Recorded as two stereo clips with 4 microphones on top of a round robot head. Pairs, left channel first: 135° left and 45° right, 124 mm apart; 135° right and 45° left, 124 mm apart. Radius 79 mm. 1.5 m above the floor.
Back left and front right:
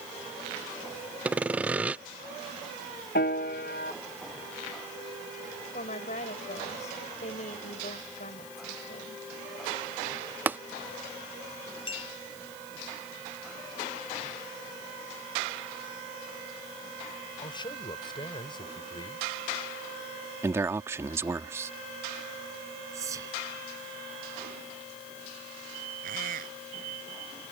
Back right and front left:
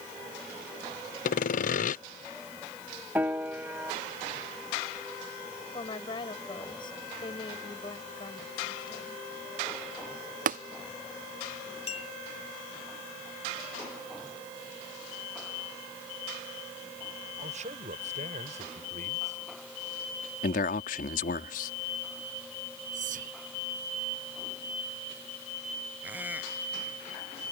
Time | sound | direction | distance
1.2 | sawing | 125° right | ?
3.1 | a piano | 120° left | ?
5.7 | a woman speaking | 170° left | ?
10.5 | tapping | 30° left | ?
11.9 | a clink | 175° right | ?
17.4 | a man speaking | 80° left | ?
20.4 | a man speaking | 115° right | ?
22.9 | whispering | 20° left | ?
26.0 | a squeak | 30° right | ?